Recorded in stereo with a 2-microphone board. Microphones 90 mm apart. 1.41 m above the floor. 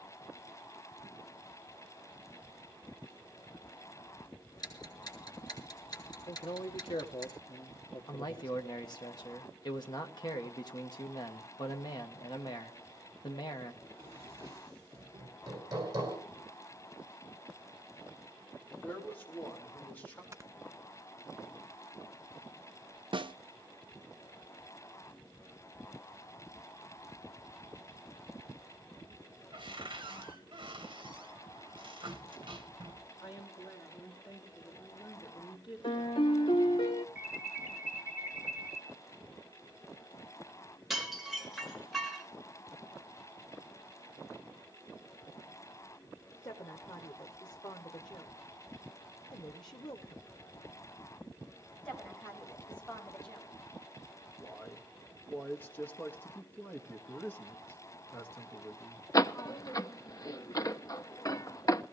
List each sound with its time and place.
4.5 s ticking: 45° left (ahead or behind), 7.5 m
6.3 s a man speaking: 75° left (ahead or behind), 1.4 m
8.1 s a man speaking: 50° left (ahead or behind), 1.7 m
13.8 s a drawer: 35° right (ahead or behind), 7 m
15.2 s hammering: 40° right (ahead or behind), 5 m
18.8 s a man speaking: 20° left (ahead or behind), 5 m
20.3 s snoring: 30° right (ahead or behind), 0.7 m
23.1 s a snare drum: 65° right (ahead or behind), 0.6 m
29.5 s a cupboard door: 65° right (ahead or behind), 1.4 m
33.2 s a woman speaking: 60° left (ahead or behind), 5.5 m
35.8 s a piano: 65° left (ahead or behind), 0.7 m
37.1 s an alarm: 10° right (ahead or behind), 3 m
40.9 s dishes clattering: centre (ahead or behind), 4.5 m
46.4 s a woman speaking: 55° left (ahead or behind), 1.1 m
51.9 s a woman speaking: 15° left (ahead or behind), 7.5 m
54.4 s a man speaking: 20° left (ahead or behind), 1.7 m
59.1 s a door slam: 40° left (ahead or behind), 0.6 m